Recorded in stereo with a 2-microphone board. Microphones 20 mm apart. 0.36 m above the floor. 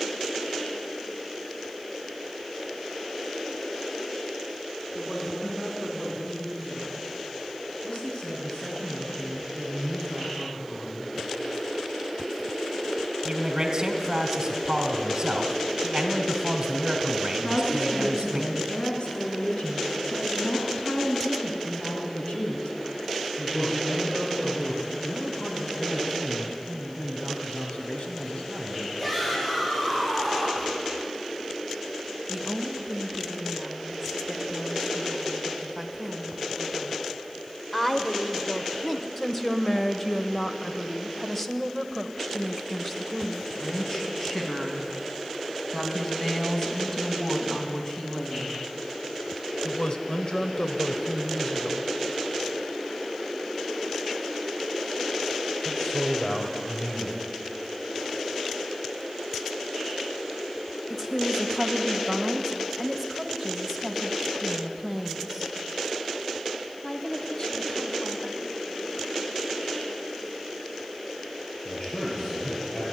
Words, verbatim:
Even the great Saint Francis of Paula himself, who annually performs the miracle rain, is created every spring. I believe that Clint. Since your marriage, you have not, I believe, had a single reproach to make against the Queen. Lynch shivered, dug his nails into the wood on which he lay. It was undreamt of but a few years ago. It sold out immediately. Its hills are covered with vines, and its cottages are scattered between the plains. I have an occasion to come, however.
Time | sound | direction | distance
5.0 | a man speaking | 10° left (ahead or behind) | 3.5 m
7.8 | a woman speaking | 50° left (ahead or behind) | 4.5 m
13.2 | a man speaking | 25° right (ahead or behind) | 2.5 m
17.4 | a woman speaking | 60° left (ahead or behind) | 3.5 m
23.4 | a man speaking | 65° left (ahead or behind) | 7.5 m
25.0 | a man speaking | 60° left (ahead or behind) | 3 m
29.0 | a shout | 15° left (ahead or behind) | 9.5 m
32.3 | a woman speaking | 15° right (ahead or behind) | 1.1 m
37.7 | a woman speaking | 10° left (ahead or behind) | 0.9 m
39.2 | a woman speaking | 10° left (ahead or behind) | 1.4 m
43.5 | a woman speaking | 20° left (ahead or behind) | 3.5 m
49.6 | a man speaking | 40° left (ahead or behind) | 1.3 m
55.6 | a man speaking | 40° left (ahead or behind) | 1.9 m
60.9 | a woman speaking | centre (ahead or behind) | 1.5 m
66.8 | a woman speaking | 35° left (ahead or behind) | 2 m
71.7 | a man speaking | 45° left (ahead or behind) | 9.5 m